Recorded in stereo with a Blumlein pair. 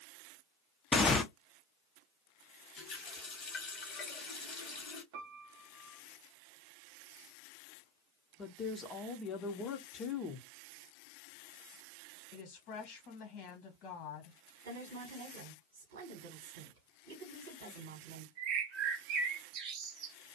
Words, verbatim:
But there's all the other work too. It is fresh from the hand of God. Then there's Montenegro. Splendid little state. You could use a dozen, Montenegro.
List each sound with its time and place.
0.9 s tearing paper: 15° left, 0.6 m
2.8 s a running tap: 25° left, 1.1 m
5.1 s a piano: 45° right, 0.6 m
8.4 s a woman speaking: 25° left, 0.7 m
12.3 s a woman speaking: 40° left, 1.2 m
14.7 s a woman speaking: 55° right, 1.0 m
18.4 s a bird: 35° right, 0.6 m